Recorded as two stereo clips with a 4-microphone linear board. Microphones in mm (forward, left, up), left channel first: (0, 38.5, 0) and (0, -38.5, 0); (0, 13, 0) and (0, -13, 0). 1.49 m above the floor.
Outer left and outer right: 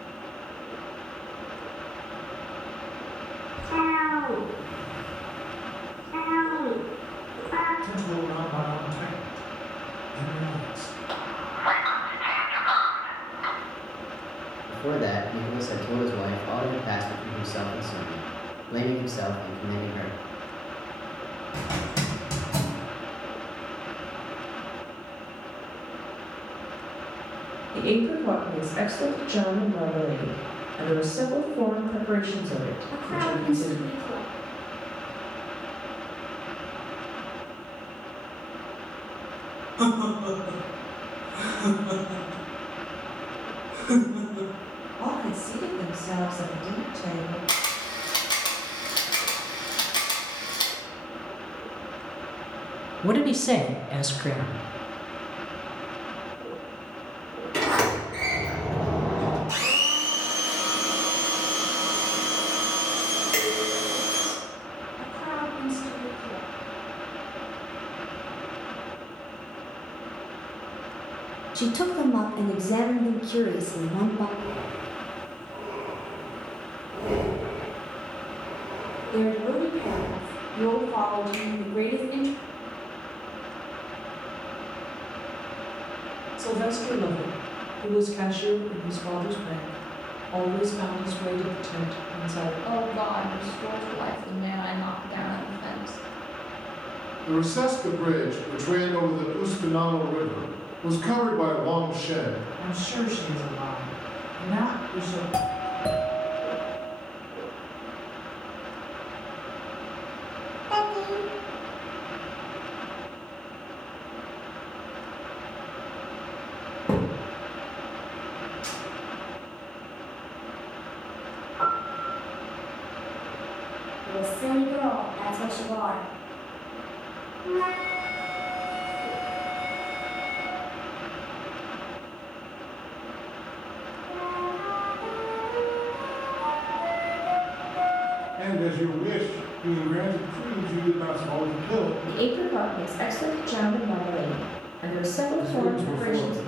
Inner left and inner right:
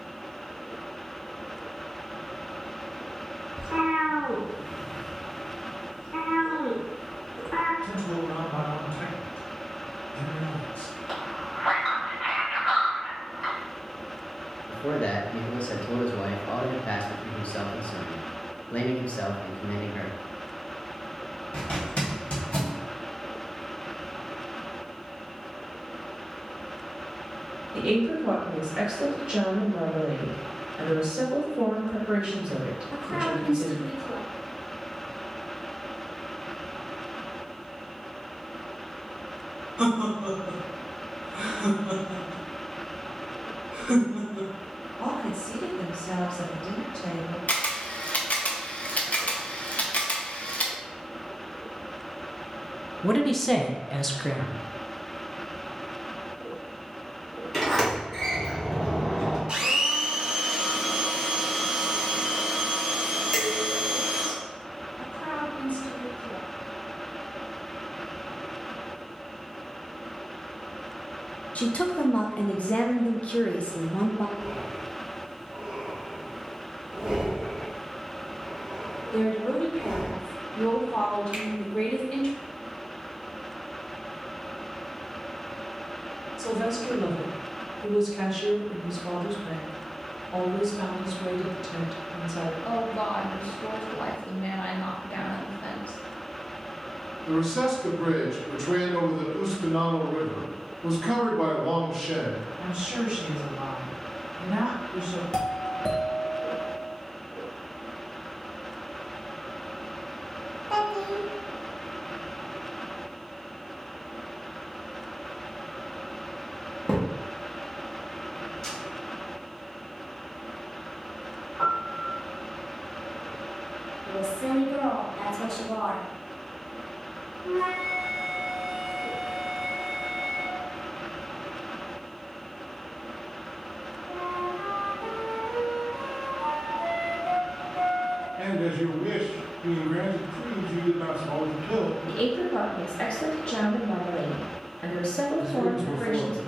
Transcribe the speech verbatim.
Before that, Nicholas had told his wife all that had passed between himself and Sonia, blaming himself and commending her. The egg report makes excellent jam and marmalade, and there are several foreign preparations of it, which are considered. All had seated themselves at a dinner table. What did he say? Asked Graham. She took them up and examined them curiously one by one. Their ruddy parents, Joel followed him with the greatest interest. Sylvester Lovell, who was cashier in his father's bank, always found his way to the tent and said, "Oh God, restore to life the man I knocked down on the fence." The Reseska Bridge, which ran over the Uspanano River, was covered by a long shed. I'm sure she is alive. Now we shall... You're a silly girl, that's what you are. And as you wish, being granted creeds you did not swallow the pill. The acre park makes excellent jam and marmalade, and there are several foreign preparations.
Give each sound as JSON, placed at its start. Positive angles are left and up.
{"t": 3.6, "sound": "a cat meowing", "side_deg": -40, "distance_m": 0.9}
{"t": 7.8, "sound": "a man speaking", "side_deg": 60, "distance_m": 1.1}
{"t": 11.1, "sound": "a man speaking", "side_deg": 0, "distance_m": 1.3}
{"t": 14.7, "sound": "a man speaking", "side_deg": 60, "distance_m": 0.6}
{"t": 21.5, "sound": "a zipper", "side_deg": 60, "distance_m": 1.6}
{"t": 27.7, "sound": "a woman speaking", "side_deg": -35, "distance_m": 1.6}
{"t": 32.9, "sound": "a woman speaking", "side_deg": -10, "distance_m": 0.6}
{"t": 39.8, "sound": "laughter", "side_deg": -40, "distance_m": 1.5}
{"t": 45.0, "sound": "a woman speaking", "side_deg": 35, "distance_m": 1.0}
{"t": 47.5, "sound": "a camera shutter", "side_deg": 75, "distance_m": 0.6}
{"t": 53.0, "sound": "a man speaking", "side_deg": 5, "distance_m": 0.5}
{"t": 57.5, "sound": "a sliding door", "side_deg": 5, "distance_m": 2.0}
{"t": 59.5, "sound": "a blender", "side_deg": -40, "distance_m": 1.1}
{"t": 63.3, "sound": "dishes clattering", "side_deg": 10, "distance_m": 1.0}
{"t": 65.0, "sound": "a woman speaking", "side_deg": 75, "distance_m": 1.2}
{"t": 71.5, "sound": "a woman speaking", "side_deg": 60, "distance_m": 0.6}
{"t": 74.4, "sound": "breathing", "side_deg": -25, "distance_m": 1.3}
{"t": 79.1, "sound": "a woman speaking", "side_deg": 40, "distance_m": 1.0}
{"t": 81.3, "sound": "a finger snap", "side_deg": -65, "distance_m": 0.8}
{"t": 86.4, "sound": "a woman speaking", "side_deg": -5, "distance_m": 1.0}
{"t": 92.7, "sound": "a woman speaking", "side_deg": 75, "distance_m": 0.8}
{"t": 97.3, "sound": "a man speaking", "side_deg": 0, "distance_m": 1.3}
{"t": 102.6, "sound": "a woman speaking", "side_deg": -40, "distance_m": 1.6}
{"t": 105.3, "sound": "a doorbell", "side_deg": 25, "distance_m": 1.0}
{"t": 110.7, "sound": "a child speaking", "side_deg": 5, "distance_m": 0.6}
{"t": 116.9, "sound": "a thud", "side_deg": 20, "distance_m": 1.1}
{"t": 118.6, "sound": "a camera shutter", "side_deg": 15, "distance_m": 1.2}
{"t": 121.6, "sound": "a piano", "side_deg": 25, "distance_m": 1.1}
{"t": 124.1, "sound": "a woman speaking", "side_deg": 15, "distance_m": 1.2}
{"t": 127.4, "sound": "a flute", "side_deg": -10, "distance_m": 0.6}
{"t": 134.1, "sound": "a flute", "side_deg": -40, "distance_m": 1.7}
{"t": 138.4, "sound": "a man speaking", "side_deg": -55, "distance_m": 1.3}
{"t": 142.1, "sound": "a woman speaking", "side_deg": 50, "distance_m": 1.1}
{"t": 145.4, "sound": "a man speaking", "side_deg": -5, "distance_m": 1.0}